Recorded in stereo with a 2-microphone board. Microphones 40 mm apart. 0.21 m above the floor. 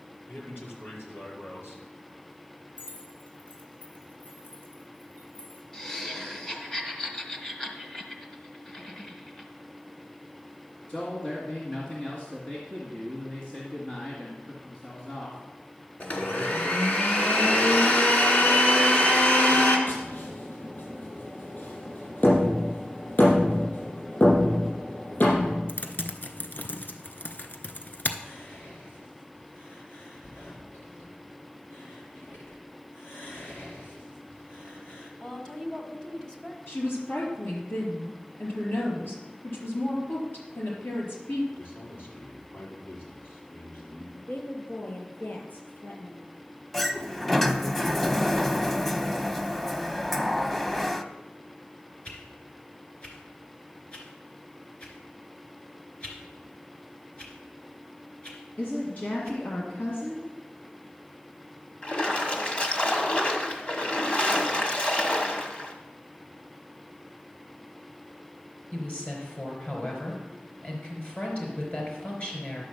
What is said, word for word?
The impetus breathes his eyebrows. So, there being nothing else that they could do, they said goodnight and took themselves off. I'll tell you what we didn't expect. She was frightfully thin, and her nose, which was more hooked than a parrot's beak. David Boyd danced threateningly. Isn't Jackie our cousin? He was sent for, however, and confronted with that functionary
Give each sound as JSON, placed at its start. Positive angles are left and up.
{"t": 0.3, "sound": "a man speaking", "side_deg": 60, "distance_m": 5.0}
{"t": 2.8, "sound": "keys jangling", "side_deg": 50, "distance_m": 3.5}
{"t": 5.7, "sound": "laughter", "side_deg": 20, "distance_m": 1.7}
{"t": 10.9, "sound": "a man speaking", "side_deg": 50, "distance_m": 2.0}
{"t": 16.0, "sound": "a blender", "side_deg": 50, "distance_m": 2.0}
{"t": 19.9, "sound": "tapping", "side_deg": 50, "distance_m": 5.5}
{"t": 25.7, "sound": "typing on a keyboard", "side_deg": 50, "distance_m": 0.9}
{"t": 28.2, "sound": "whispering", "side_deg": 65, "distance_m": 4.5}
{"t": 35.2, "sound": "a woman speaking", "side_deg": 15, "distance_m": 1.6}
{"t": 36.7, "sound": "a woman speaking", "side_deg": 65, "distance_m": 4.5}
{"t": 41.5, "sound": "a man speaking", "side_deg": 75, "distance_m": 5.5}
{"t": 44.1, "sound": "a woman speaking", "side_deg": 45, "distance_m": 4.5}
{"t": 46.7, "sound": "a sliding door", "side_deg": 5, "distance_m": 0.6}
{"t": 52.0, "sound": "a whoosh", "side_deg": 35, "distance_m": 2.5}
{"t": 58.6, "sound": "a woman speaking", "side_deg": 50, "distance_m": 1.9}
{"t": 61.8, "sound": "a splash", "side_deg": 30, "distance_m": 1.5}
{"t": 68.7, "sound": "a woman speaking", "side_deg": 40, "distance_m": 4.0}